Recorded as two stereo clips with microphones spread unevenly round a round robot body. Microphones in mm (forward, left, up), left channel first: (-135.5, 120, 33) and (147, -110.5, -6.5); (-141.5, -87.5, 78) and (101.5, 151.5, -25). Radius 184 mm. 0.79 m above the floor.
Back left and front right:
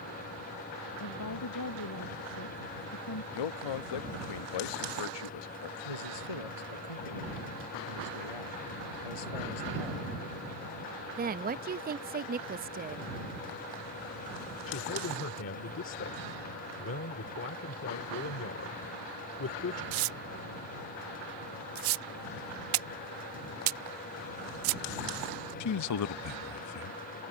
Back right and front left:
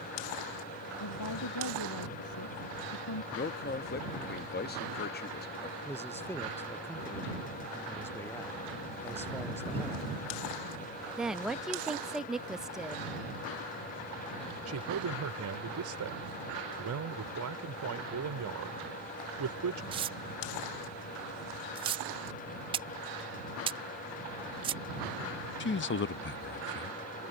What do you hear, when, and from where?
1.0 s a woman speaking: 170° right
3.4 s a man speaking: 155° left
5.8 s a man speaking: 140° left
11.2 s a woman speaking: 15° right
14.7 s a man speaking: 85° left
19.9 s tearing paper: 20° right
25.6 s a man speaking: 160° left